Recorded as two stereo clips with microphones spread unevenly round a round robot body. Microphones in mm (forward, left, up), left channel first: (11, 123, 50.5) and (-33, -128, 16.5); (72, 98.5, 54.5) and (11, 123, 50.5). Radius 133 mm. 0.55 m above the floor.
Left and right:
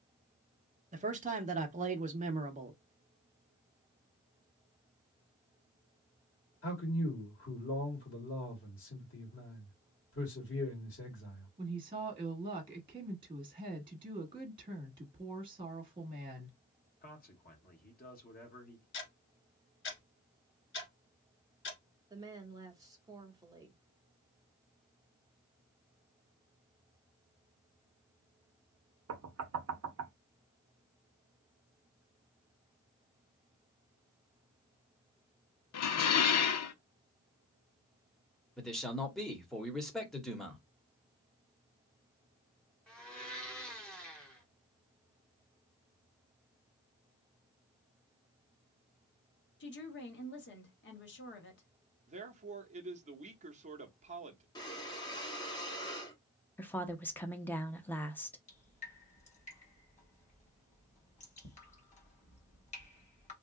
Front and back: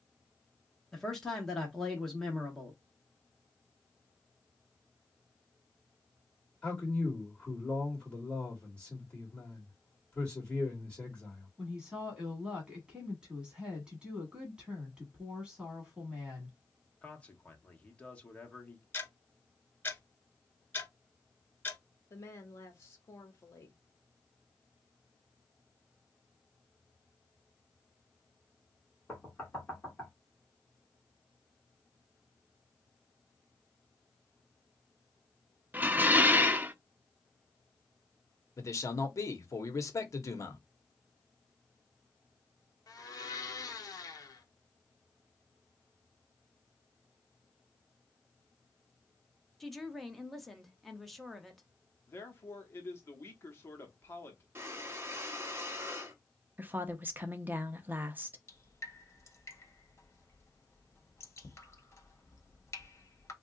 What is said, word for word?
The first time that I played was memorable. How can you, who long for the love and sympathy of man, persevere in this exile? When he saw ill luck, it came into his head to do a good turn to poor sorrowful man. Consequently, he does whatever he... The man laughed scornfully. But this shall not be, for we respect the Duma. She drew rein and listened, and was sure of it. Therefore, it is the weaker sort of politics. Her father was coming down at last.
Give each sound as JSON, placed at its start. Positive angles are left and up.
{"t": 0.9, "sound": "a man speaking", "azimuth_deg": -105, "distance_m": 0.7}
{"t": 6.6, "sound": "a man speaking", "azimuth_deg": 50, "distance_m": 1.7}
{"t": 11.6, "sound": "a woman speaking", "azimuth_deg": -140, "distance_m": 1.4}
{"t": 17.0, "sound": "a man speaking", "azimuth_deg": 40, "distance_m": 1.3}
{"t": 18.9, "sound": "ticking", "azimuth_deg": 35, "distance_m": 1.6}
{"t": 22.1, "sound": "a woman speaking", "azimuth_deg": -40, "distance_m": 0.9}
{"t": 29.1, "sound": "knocking", "azimuth_deg": -90, "distance_m": 0.7}
{"t": 35.7, "sound": "dishes clattering", "azimuth_deg": 95, "distance_m": 0.6}
{"t": 38.6, "sound": "a man speaking", "azimuth_deg": -15, "distance_m": 1.0}
{"t": 42.9, "sound": "a blender", "azimuth_deg": -10, "distance_m": 0.9}
{"t": 49.6, "sound": "a woman speaking", "azimuth_deg": 70, "distance_m": 1.1}
{"t": 52.1, "sound": "a man speaking", "azimuth_deg": -60, "distance_m": 0.9}
{"t": 54.5, "sound": "breathing", "azimuth_deg": 155, "distance_m": 1.0}
{"t": 56.6, "sound": "a woman speaking", "azimuth_deg": 170, "distance_m": 0.7}
{"t": 58.5, "sound": "dripping", "azimuth_deg": 15, "distance_m": 1.4}